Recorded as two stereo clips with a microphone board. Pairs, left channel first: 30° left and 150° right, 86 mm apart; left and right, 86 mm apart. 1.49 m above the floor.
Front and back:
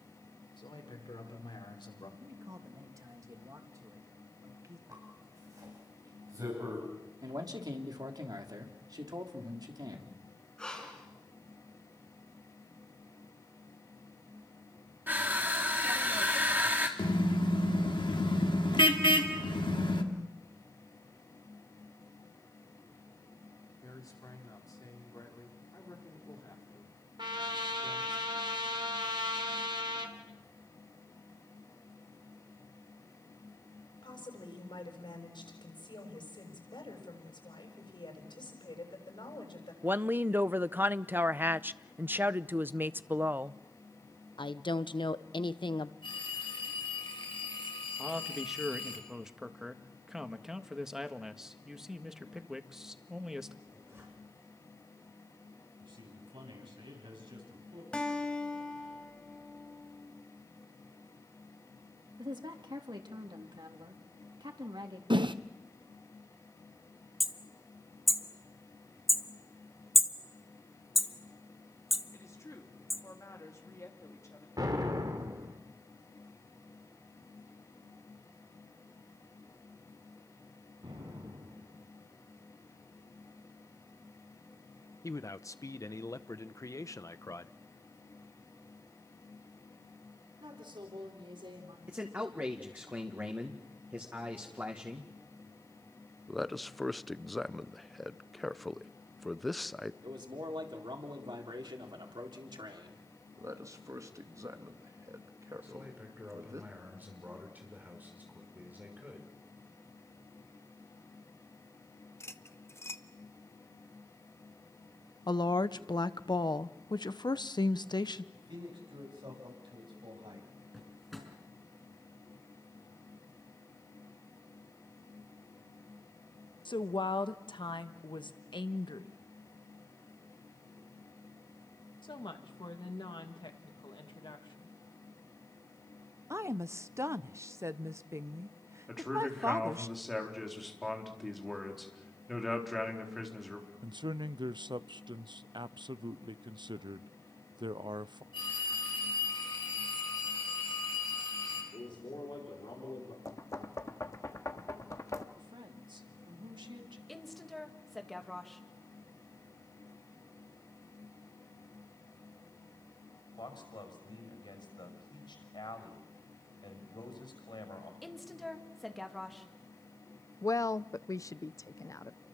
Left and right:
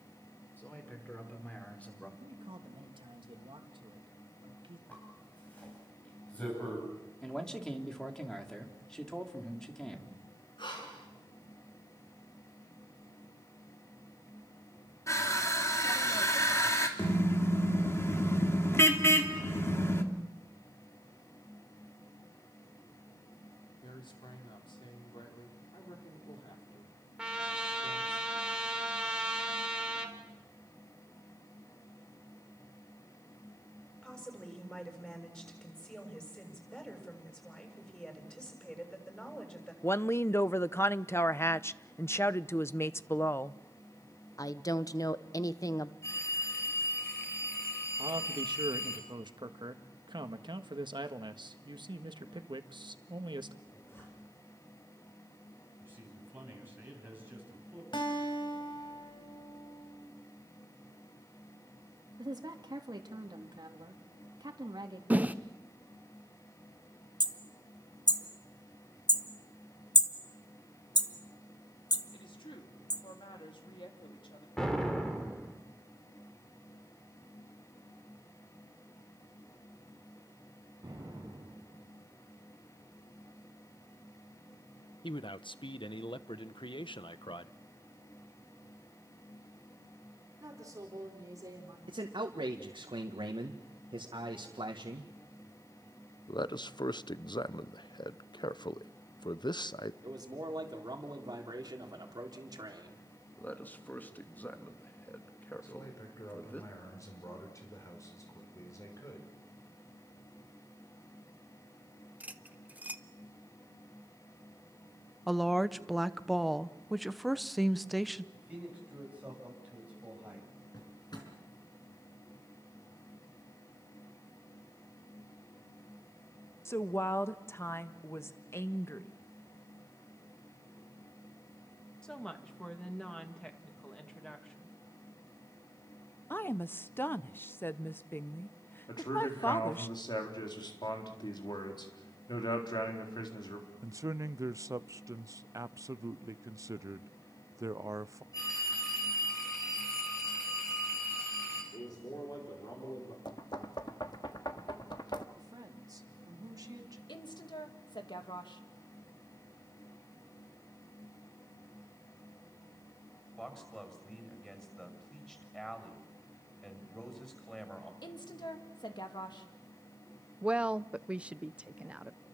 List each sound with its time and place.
0.6 s a man speaking: 25° left, 5.5 m; by 2.1 s 15° left, 4 m
2.2 s a man speaking: 100° right, 2.5 m
4.9 s a zipper: 165° left, 9.5 m
7.2 s a man speaking: 175° left, 3 m
10.6 s breathing: 110° left, 5.5 m
15.1 s crushing: 145° left, 3 m
17.0 s a car horn: 35° left, 2 m
23.8 s a man speaking: 75° left, 4.5 m
27.2 s a trumpet: 170° right, 3 m
34.0 s a woman speaking: 15° left, 7 m
39.8 s a woman speaking: 145° left, 0.6 m
44.4 s a woman speaking: 45° left, 1.0 m
46.0 s a phone ringing: 35° left, 5 m
48.0 s a man speaking: 65° right, 1.5 m
53.6 s a zipper: 150° left, 6.5 m
55.8 s a man speaking: 155° right, 9.5 m
57.9 s a guitar: 110° left, 4 m
62.2 s a woman speaking: 125° right, 3 m
65.1 s a whoosh: 160° right, 0.9 m
67.2 s hammering: 125° left, 1.3 m
72.1 s a woman speaking: 80° left, 2.5 m
74.6 s an explosion: 175° left, 3.5 m
80.8 s an explosion: 125° right, 8.5 m
85.0 s a man speaking: 80° left, 1.0 m
90.4 s a woman speaking: 135° right, 4.5 m
91.9 s a man speaking: 80° right, 1.9 m
96.3 s a man speaking: 120° left, 0.7 m
100.0 s a man speaking: 125° right, 4 m
103.4 s a man speaking: 160° left, 2 m
105.6 s a man speaking: 140° left, 5.5 m
112.2 s cutlery clinking: 20° right, 0.9 m
115.3 s a woman speaking: straight ahead, 1.0 m
118.3 s a man speaking: 160° right, 9 m
120.7 s a drawer: 120° left, 5.5 m
126.7 s a woman speaking: 35° left, 1.2 m
132.0 s a woman speaking: 10° left, 2.5 m
136.3 s a woman speaking: 155° left, 0.7 m
138.9 s a man speaking: 120° left, 4 m
143.8 s a man speaking: 135° right, 0.6 m
148.3 s a phone ringing: 45° left, 9.5 m
151.7 s a man speaking: 50° left, 4.5 m
153.2 s knocking: 75° left, 1.5 m
155.4 s a woman speaking: 130° right, 3 m
157.1 s a woman speaking: 120° left, 2.5 m
163.4 s a man speaking: 10° left, 6 m
168.0 s a woman speaking: 120° left, 2.0 m
170.4 s a woman speaking: 15° right, 0.5 m